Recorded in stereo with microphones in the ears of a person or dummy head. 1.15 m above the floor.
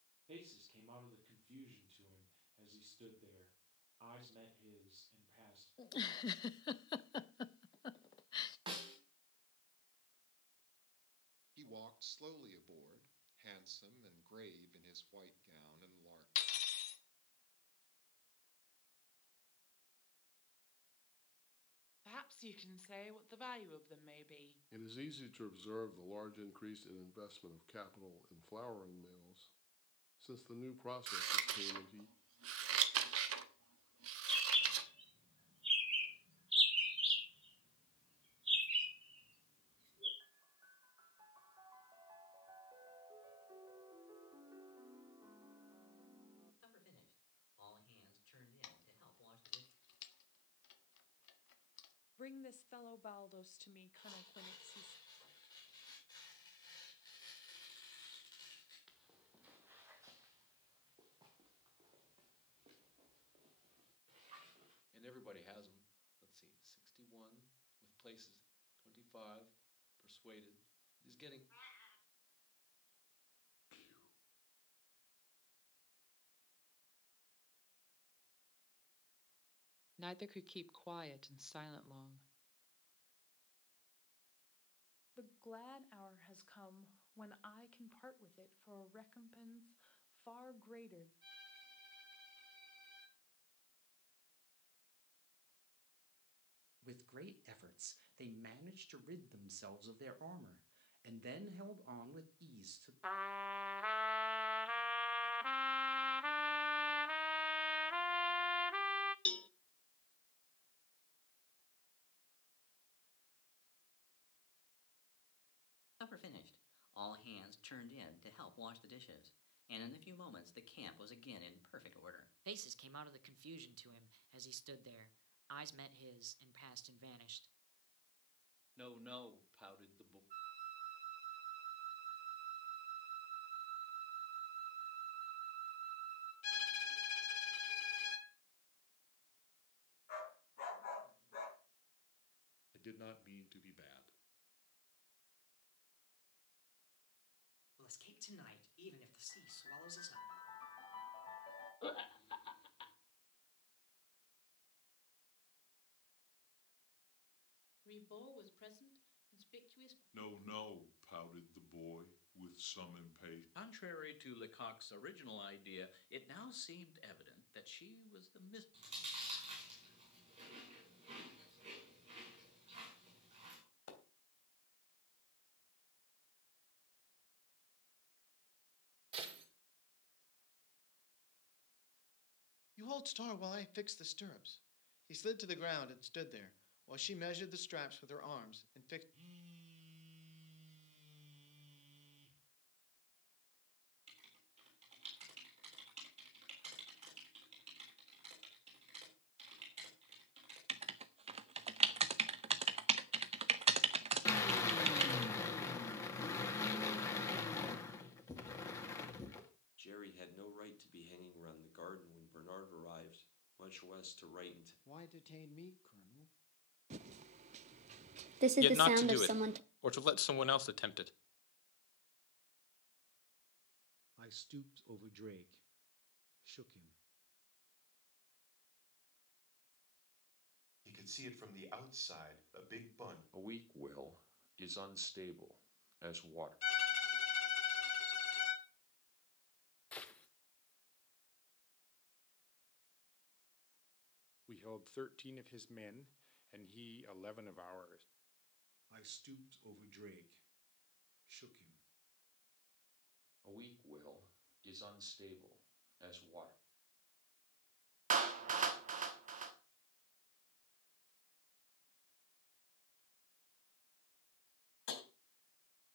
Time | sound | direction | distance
0.3 | a man speaking | 30° right (ahead or behind) | 2.5 m
5.8 | a giggle | 20° left (ahead or behind) | 0.6 m
8.7 | a snare drum | 25° right (ahead or behind) | 3.5 m
11.6 | a man speaking | 55° right (ahead or behind) | 1.4 m
16.4 | cutlery clinking | 45° left (ahead or behind) | 1.8 m
22.1 | a woman speaking | 5° left (ahead or behind) | 1.3 m
24.7 | a man speaking | 5° left (ahead or behind) | 0.9 m
31.1 | scissors | 80° right | 1.3 m
34.3 | a bird | 30° right (ahead or behind) | 4 m
40.2 | a piano | 15° right (ahead or behind) | 1.7 m
46.6 | a man speaking | 80° left | 6 m
48.6 | keys jangling | 65° left (ahead or behind) | 1.9 m
52.2 | a woman speaking | 45° left (ahead or behind) | 0.8 m
54.0 | tearing paper | 20° left (ahead or behind) | 4.5 m
58.9 | footsteps | centre (ahead or behind) | 2 m
64.9 | a man speaking | 5° left (ahead or behind) | 2 m
71.5 | a cat meowing | 15° left (ahead or behind) | 5 m
73.7 | whispering | 70° left (ahead or behind) | 0.8 m
80.0 | a woman speaking | 5° right (ahead or behind) | 0.7 m
85.2 | a woman speaking | 10° left (ahead or behind) | 1.2 m
91.2 | a violin | 25° right (ahead or behind) | 4.5 m
96.8 | a man speaking | 50° right (ahead or behind) | 1.4 m
103.0 | a trumpet | 5° right (ahead or behind) | 0.6 m
109.2 | a cowbell | 10° left (ahead or behind) | 0.6 m
116.0 | a man speaking | 85° left | 1.8 m
122.5 | a man speaking | 75° right (ahead or behind) | 1.0 m
128.8 | a man speaking | 5° right (ahead or behind) | 2 m
130.3 | a flute | 45° right (ahead or behind) | 4 m
136.4 | a violin | 85° left | 3.5 m
140.1 | a dog barking | 50° left (ahead or behind) | 5.5 m
142.7 | a man speaking | 55° left (ahead or behind) | 1.1 m
147.8 | a man speaking | 80° left | 4 m
149.3 | a piano | 30° left (ahead or behind) | 5.5 m
151.8 | laughter | 30° left (ahead or behind) | 1.8 m
157.8 | a woman speaking | 60° left (ahead or behind) | 3.5 m
160.1 | a man speaking | 75° left (ahead or behind) | 2.5 m
163.6 | a man speaking | 65° left (ahead or behind) | 1.7 m
168.7 | chewing | 35° right (ahead or behind) | 5.5 m
173.9 | a splash | 80° left | 3 m
179.1 | a gunshot | 30° right (ahead or behind) | 2.5 m
182.8 | a man speaking | 45° left (ahead or behind) | 1.3 m
189.1 | a phone buzzing | 40° right (ahead or behind) | 1.2 m
194.1 | writing | 35° right (ahead or behind) | 3.5 m
200.7 | writing | 30° right (ahead or behind) | 0.7 m
204.2 | a drill | 15° left (ahead or behind) | 2 m
209.8 | a man speaking | 50° left (ahead or behind) | 2 m
214.8 | a man speaking | 35° left (ahead or behind) | 0.7 m
216.9 | typing on a keyboard | 25° right (ahead or behind) | 0.5 m
218.6 | a man speaking | 85° left | 0.8 m
224.2 | a man speaking | 50° right (ahead or behind) | 0.5 m
230.8 | a man speaking | 15° right (ahead or behind) | 3 m
233.3 | a man speaking | 10° right (ahead or behind) | 1.2 m
236.6 | a violin | 85° left | 3.5 m
239.9 | a gunshot | 5° left (ahead or behind) | 0.9 m
244.5 | a man speaking | 10° left (ahead or behind) | 0.5 m
248.9 | a man speaking | 55° right (ahead or behind) | 1.7 m
253.4 | a man speaking | 20° right (ahead or behind) | 2.5 m
258.1 | a clap | 40° right (ahead or behind) | 1.5 m
264.9 | tapping | 60° left (ahead or behind) | 2.5 m